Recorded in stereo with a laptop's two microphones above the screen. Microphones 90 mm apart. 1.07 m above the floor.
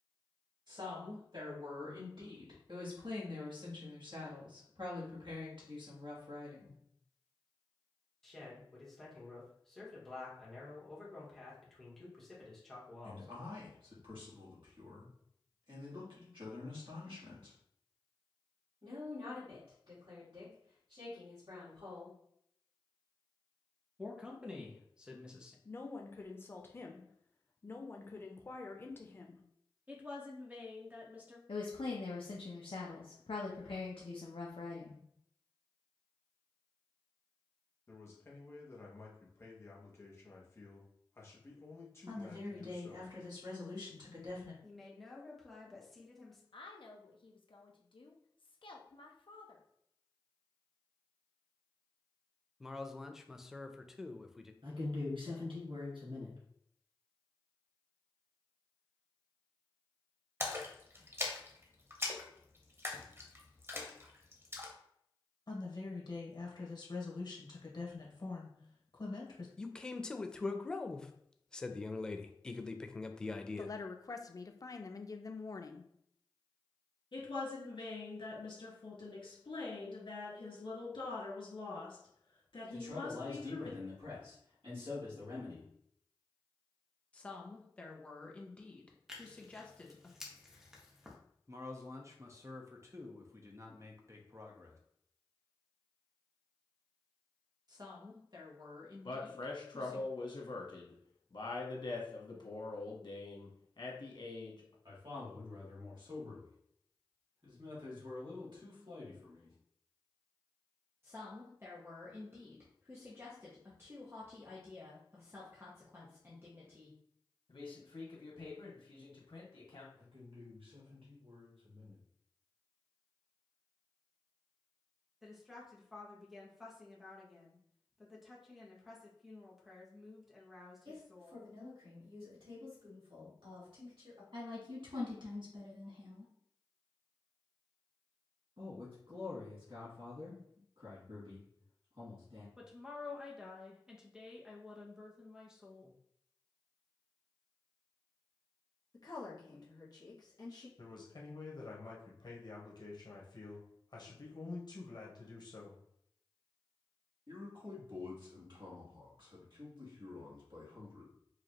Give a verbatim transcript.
Some there were indeed. It was plain they were cinching their saddles, probably preparing to do some rough riding. Shen, with his slanting roof, served to block a narrow, overgrown path between two precipitous chalk And walls. I, said Percival the Pure, and they looked at each other in astonishment. No, not a bit, declared Dick, shaking his brown poll. "For company," said Missus Sam. No one could insult him. No one could inquire into him. It was in vain that Mister It was plain they were cinching their saddles, probably preparing to do some rough riding. There was any way that I might repay the obligation I feel, I should be only too On the glad to very do day so. after this resolution took a definite. He made no reply, but seated himself. I know what he was going to do. Scalp my father. Tomorrow's lunch must serve for two if we do. I can do seventy words a minute. On the very day after this resolution took a definite form, Clement was... You came to it through a grove, said the young lady, eagerly picking up the idea. The letter requested me to find them and give them warning. It was in vain that Mister Fulton explained that his little daughter was lost, that the he trouble must lies be deeper than the press, and so does the remedy. Some there were indeed who suggested a... Tomorrow's lunch must serve for two if we did not make big progress. Some there were indeed. But fresh trouble was averted by the death of the poor old dame at the age... I followed rather more soberly. His methods were a little too flighty for me. Some there were indeed who suggested a too haughty idea of self-consequence and dignity. The recent freak of your paper in refusing to print the account... I can do seventy words a minute. The distracted father began fussing about again, but the touching and impressive funeral prayers moved and roused his soul. If for vanilla cream, use a tablespoonful of tincture of... I like you twenty times better than Hamlet. Oh, it's glorious, Godfather, cried Ruby, almost dead. But tomorrow I die, and today I would unburthen my soul. The color came to her cheeks, and she... There was any way that I might repay the obligation I feel, I should be only too glad to do so. Iroquois bullets and tomahawks had killed the Hurons by hundreds.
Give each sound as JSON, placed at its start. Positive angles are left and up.
{"t": 0.7, "sound": "a woman speaking", "side_deg": -75, "distance_m": 2.0}
{"t": 2.7, "sound": "a woman speaking", "side_deg": -60, "distance_m": 1.3}
{"t": 8.2, "sound": "a man speaking", "side_deg": 5, "distance_m": 1.2}
{"t": 13.0, "sound": "a man speaking", "side_deg": -65, "distance_m": 1.5}
{"t": 18.8, "sound": "a woman speaking", "side_deg": -70, "distance_m": 2.0}
{"t": 24.0, "sound": "a man speaking", "side_deg": -10, "distance_m": 0.7}
{"t": 25.6, "sound": "a woman speaking", "side_deg": 25, "distance_m": 0.6}
{"t": 29.9, "sound": "a woman speaking", "side_deg": -20, "distance_m": 0.7}
{"t": 31.5, "sound": "a woman speaking", "side_deg": 80, "distance_m": 0.6}
{"t": 37.9, "sound": "a man speaking", "side_deg": 30, "distance_m": 0.9}
{"t": 42.1, "sound": "a woman speaking", "side_deg": -50, "distance_m": 1.6}
{"t": 44.6, "sound": "a woman speaking", "side_deg": 0, "distance_m": 0.9}
{"t": 46.5, "sound": "a woman speaking", "side_deg": 65, "distance_m": 0.7}
{"t": 52.6, "sound": "a man speaking", "side_deg": -5, "distance_m": 0.5}
{"t": 54.6, "sound": "a man speaking", "side_deg": -70, "distance_m": 1.8}
{"t": 60.4, "sound": "a splash", "side_deg": -30, "distance_m": 0.9}
{"t": 65.5, "sound": "a woman speaking", "side_deg": 55, "distance_m": 1.3}
{"t": 69.6, "sound": "a man speaking", "side_deg": 10, "distance_m": 0.5}
{"t": 73.6, "sound": "a woman speaking", "side_deg": 40, "distance_m": 0.5}
{"t": 77.1, "sound": "a woman speaking", "side_deg": 70, "distance_m": 2.0}
{"t": 82.7, "sound": "a man speaking", "side_deg": -65, "distance_m": 1.8}
{"t": 87.1, "sound": "a woman speaking", "side_deg": 15, "distance_m": 0.6}
{"t": 89.1, "sound": "tearing paper", "side_deg": -5, "distance_m": 0.8}
{"t": 91.5, "sound": "a man speaking", "side_deg": -35, "distance_m": 0.6}
{"t": 97.7, "sound": "a woman speaking", "side_deg": -50, "distance_m": 1.0}
{"t": 99.0, "sound": "a man speaking", "side_deg": 60, "distance_m": 1.3}
{"t": 104.8, "sound": "a man speaking", "side_deg": -60, "distance_m": 1.5}
{"t": 111.0, "sound": "a woman speaking", "side_deg": -30, "distance_m": 0.8}
{"t": 117.5, "sound": "a man speaking", "side_deg": 75, "distance_m": 1.9}
{"t": 119.9, "sound": "a man speaking", "side_deg": -80, "distance_m": 1.1}
{"t": 125.2, "sound": "a woman speaking", "side_deg": -5, "distance_m": 0.9}
{"t": 130.8, "sound": "a woman speaking", "side_deg": -70, "distance_m": 2.0}
{"t": 134.3, "sound": "a woman speaking", "side_deg": -65, "distance_m": 1.9}
{"t": 138.6, "sound": "a man speaking", "side_deg": -70, "distance_m": 2.0}
{"t": 142.6, "sound": "a woman speaking", "side_deg": -10, "distance_m": 0.7}
{"t": 148.9, "sound": "a woman speaking", "side_deg": 45, "distance_m": 1.1}
{"t": 150.8, "sound": "a man speaking", "side_deg": 50, "distance_m": 1.1}
{"t": 157.3, "sound": "a man speaking", "side_deg": -60, "distance_m": 1.4}